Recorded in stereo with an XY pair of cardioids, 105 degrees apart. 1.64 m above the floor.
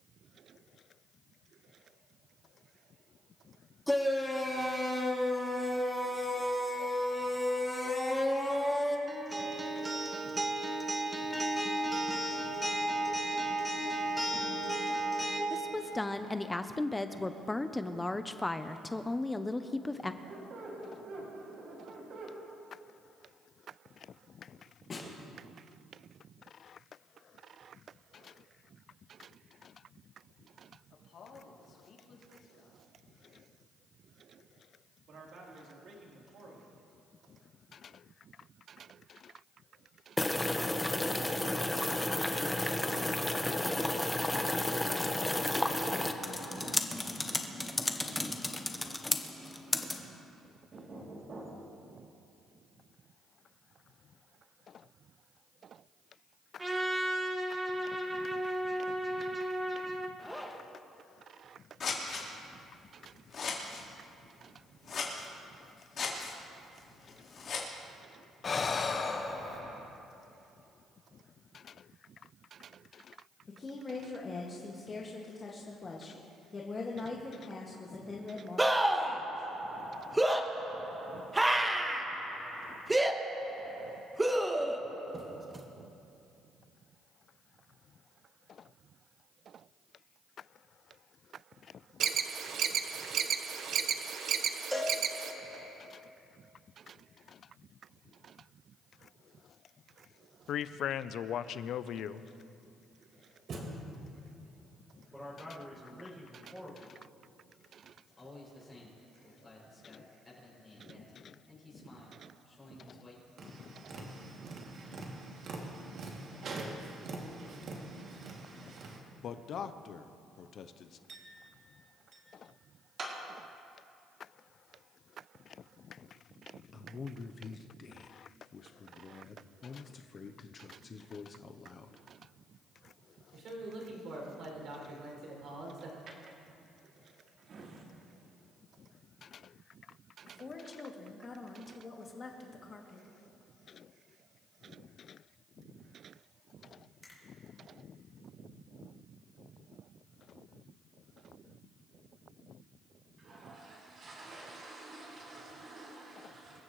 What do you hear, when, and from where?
3.9 s a shout: 5° left, 4 m
9.1 s a guitar: 20° right, 1.3 m
11.3 s a guitar: 5° left, 5 m
15.5 s a woman speaking: 15° left, 0.6 m
20.2 s a squeak: 65° right, 5 m
24.9 s a snare drum: 35° left, 6 m
30.9 s a man speaking: 60° left, 3 m
35.1 s a man speaking: 60° right, 3.5 m
40.2 s boiling: 10° left, 1.1 m
46.2 s typing on a keyboard: 10° left, 1.1 m
50.7 s knocking: 45° right, 3 m
56.6 s a trumpet: 15° right, 1.9 m
60.2 s a zipper: straight ahead, 1.8 m
61.8 s scissors: 50° left, 4 m
68.4 s breathing: 40° left, 1.4 m
73.5 s a woman speaking: 35° left, 2.0 m
78.6 s a scream: 10° right, 2 m
85.1 s a squeak: 30° right, 1.9 m
92.0 s an alarm: 60° right, 1.0 m
94.7 s a cowbell: 5° left, 3.5 m
100.5 s a man speaking: 70° left, 0.6 m
103.5 s a thud: 55° right, 4 m
105.1 s a man speaking: straight ahead, 7 m
108.0 s a man speaking: 25° left, 7 m
113.4 s tapping: 60° right, 2.5 m
119.2 s a man speaking: 60° left, 0.7 m
121.1 s a clink: 45° right, 3 m
123.0 s a clap: 45° right, 4 m
126.7 s a man speaking: 40° left, 0.8 m
133.3 s a man speaking: 60° right, 6 m
136.1 s a drawer: 55° right, 2.5 m
140.2 s a woman speaking: 35° left, 2.5 m
147.0 s a finger snap: 15° left, 5 m
153.2 s a toilet flushing: 45° right, 6.5 m